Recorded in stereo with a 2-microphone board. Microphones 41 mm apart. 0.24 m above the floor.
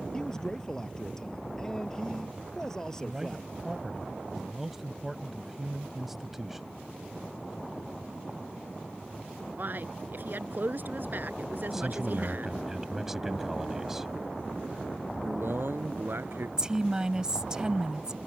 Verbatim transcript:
He was grateful after a time, and he was also the right flattered. To property, the most important of human institutions. Why, if he had clothes to his back, it was as Central much as he American had. And Mexican colonies. Long black hair. T minus ten minutes.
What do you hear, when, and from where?
0.1 s a man speaking: 15° left (ahead or behind)
3.0 s a man speaking: 5° right (ahead or behind)
9.6 s a man speaking: 50° right (ahead or behind)
11.7 s a man speaking: 10° right (ahead or behind)
15.2 s a man speaking: 65° right (ahead or behind)
16.6 s a woman speaking: 20° right (ahead or behind)